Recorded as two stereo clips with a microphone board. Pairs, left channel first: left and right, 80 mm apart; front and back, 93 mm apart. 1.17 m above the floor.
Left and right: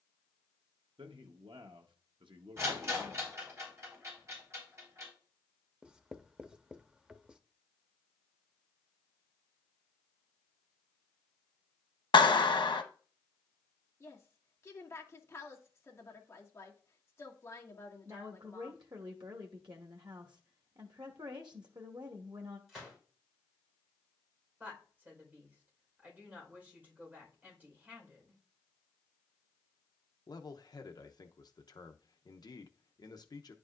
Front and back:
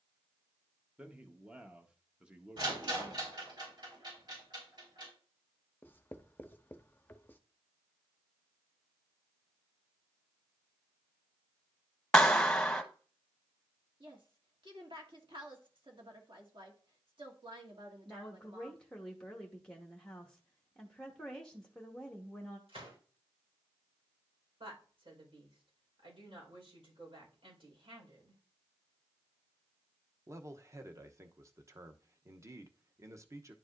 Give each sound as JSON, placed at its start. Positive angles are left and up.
{"t": 1.0, "sound": "a man speaking", "azimuth_deg": -100, "distance_m": 1.1}
{"t": 2.6, "sound": "a rattle", "azimuth_deg": -145, "distance_m": 4.0}
{"t": 5.8, "sound": "writing", "azimuth_deg": -25, "distance_m": 0.6}
{"t": 12.1, "sound": "a clap", "azimuth_deg": 80, "distance_m": 1.0}
{"t": 14.0, "sound": "a woman speaking", "azimuth_deg": 145, "distance_m": 1.9}
{"t": 18.1, "sound": "a woman speaking", "azimuth_deg": -80, "distance_m": 1.0}
{"t": 22.7, "sound": "a gunshot", "azimuth_deg": -175, "distance_m": 4.5}
{"t": 24.6, "sound": "a woman speaking", "azimuth_deg": -160, "distance_m": 4.0}
{"t": 30.3, "sound": "a man speaking", "azimuth_deg": 125, "distance_m": 0.7}